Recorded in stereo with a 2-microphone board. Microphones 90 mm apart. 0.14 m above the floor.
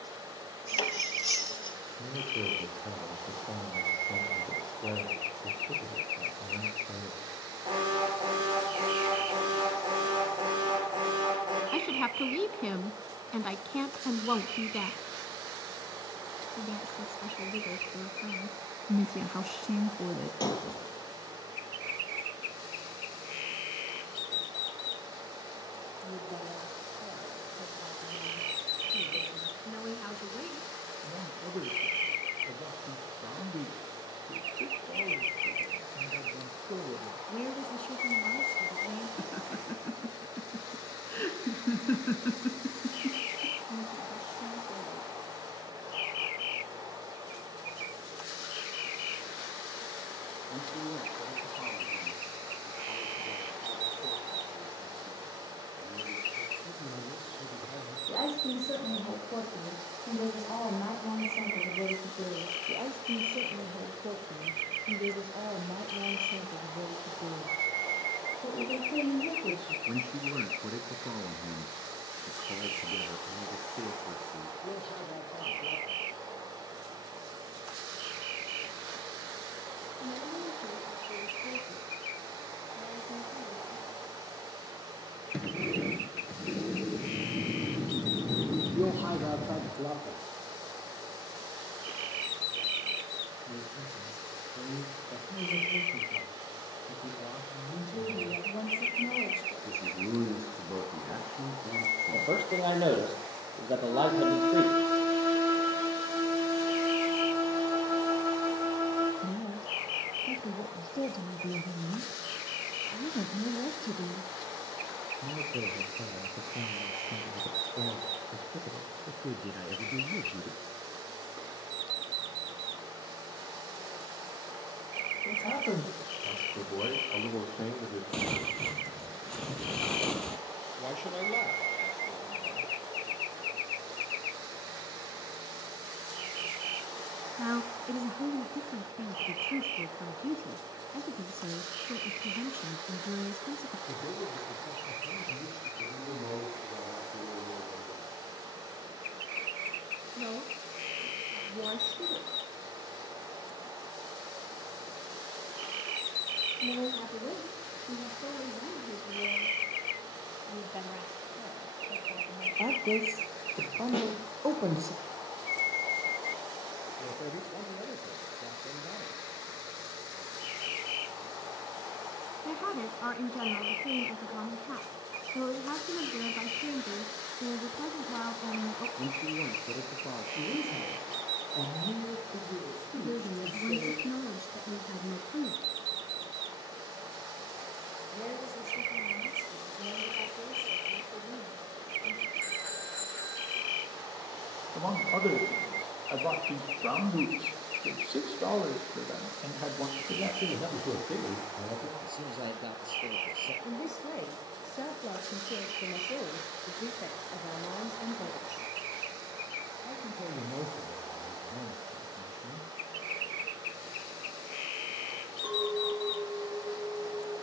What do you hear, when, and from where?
0.7 s cutlery clinking: 60° left (ahead or behind), 2 m
2.0 s a man speaking: 10° left (ahead or behind), 6.5 m
7.7 s an alarm: 55° right (ahead or behind), 10 m
11.7 s a woman speaking: 10° left (ahead or behind), 1.1 m
16.6 s a woman speaking: 25° left (ahead or behind), 1.2 m
18.9 s a woman speaking: 5° right (ahead or behind), 1.1 m
20.4 s breaking glass: 45° left (ahead or behind), 2.5 m
26.0 s a woman speaking: 40° right (ahead or behind), 5.5 m
29.6 s a woman speaking: 5° left (ahead or behind), 1.5 m
31.0 s a man speaking: 45° right (ahead or behind), 2 m
37.3 s a woman speaking: 15° left (ahead or behind), 1.5 m
39.2 s laughter: 25° left (ahead or behind), 1.7 m
43.7 s a woman speaking: 50° left (ahead or behind), 3.5 m
50.5 s a man speaking: 20° left (ahead or behind), 6.5 m
56.5 s a man speaking: 65° left (ahead or behind), 4 m
58.1 s a woman speaking: 35° left (ahead or behind), 9.5 m
62.7 s a woman speaking: 70° right (ahead or behind), 3.5 m
68.4 s a woman speaking: 75° left (ahead or behind), 5 m
69.9 s a man speaking: 25° right (ahead or behind), 1.7 m
74.6 s a man speaking: 75° left (ahead or behind), 5.5 m
80.0 s a woman speaking: 75° right (ahead or behind), 5.5 m
85.3 s a sliding door: 10° left (ahead or behind), 0.6 m
88.7 s a man speaking: 25° right (ahead or behind), 5 m
93.5 s a man speaking: 30° left (ahead or behind), 6 m
97.8 s a woman speaking: 80° left, 8 m
99.7 s a man speaking: 25° right (ahead or behind), 5.5 m
102.1 s a man speaking: 55° right (ahead or behind), 3.5 m
103.9 s a violin: 30° right (ahead or behind), 5 m
109.2 s a woman speaking: 55° left (ahead or behind), 2.5 m
115.2 s a man speaking: 45° right (ahead or behind), 3 m
119.1 s a man speaking: 10° right (ahead or behind), 1.2 m
125.2 s a man speaking: 55° left (ahead or behind), 7 m
128.1 s tearing paper: 10° left (ahead or behind), 1.2 m
130.8 s a man speaking: centre (ahead or behind), 3.5 m
137.4 s a woman speaking: 25° right (ahead or behind), 1.2 m
143.9 s a man speaking: 50° left (ahead or behind), 3.5 m
145.8 s a man speaking: 70° right (ahead or behind), 8 m
150.2 s a woman speaking: 50° right (ahead or behind), 2.5 m
156.6 s a woman speaking: 50° left (ahead or behind), 3 m
160.5 s a woman speaking: 25° right (ahead or behind), 3 m
162.6 s a woman speaking: 35° right (ahead or behind), 3.5 m
163.9 s a snare drum: 80° left, 8.5 m
167.0 s a man speaking: 40° left (ahead or behind), 3 m
172.4 s a woman speaking: 15° left (ahead or behind), 1.2 m
179.0 s a man speaking: 45° left (ahead or behind), 3 m
180.3 s a man speaking: 30° left (ahead or behind), 5 m
183.0 s a woman speaking: 40° left (ahead or behind), 1.9 m
188.1 s a woman speaking: 5° right (ahead or behind), 7 m
192.4 s a bicycle bell: 20° left (ahead or behind), 8 m
194.8 s a man speaking: 10° right (ahead or behind), 5 m
200.0 s a man speaking: 10° left (ahead or behind), 4.5 m
202.0 s a man speaking: 60° right (ahead or behind), 2.5 m
203.6 s a man speaking: 35° left (ahead or behind), 2.5 m
209.8 s a man speaking: 35° right (ahead or behind), 3.5 m
215.4 s a clink: 15° right (ahead or behind), 1.0 m